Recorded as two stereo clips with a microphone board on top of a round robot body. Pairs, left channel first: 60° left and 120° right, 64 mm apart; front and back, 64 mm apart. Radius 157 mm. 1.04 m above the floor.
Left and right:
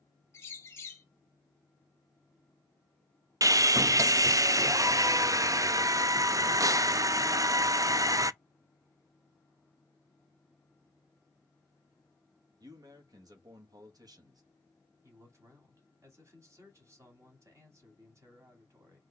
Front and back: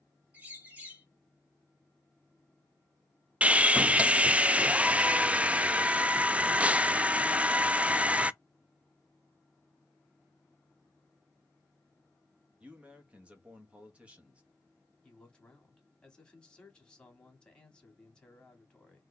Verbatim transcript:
You Americans are born politicians. He looked round, as if in search of someone to answer the interrogatory.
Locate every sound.
0.3 s a bird: 110° left, 0.6 m
3.4 s sawing: 115° right, 0.5 m
12.6 s a man speaking: 110° right, 1.8 m
15.0 s a man speaking: 80° right, 2.5 m